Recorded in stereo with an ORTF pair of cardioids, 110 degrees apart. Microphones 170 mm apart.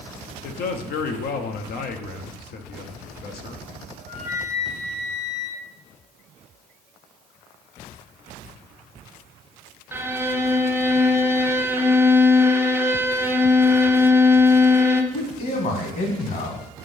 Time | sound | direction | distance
0.4 | a man speaking | 70° left | 0.8 m
4.0 | a flute | 55° left | 2 m
9.9 | a violin | 15° right | 0.8 m
15.1 | a man speaking | 55° left | 2.0 m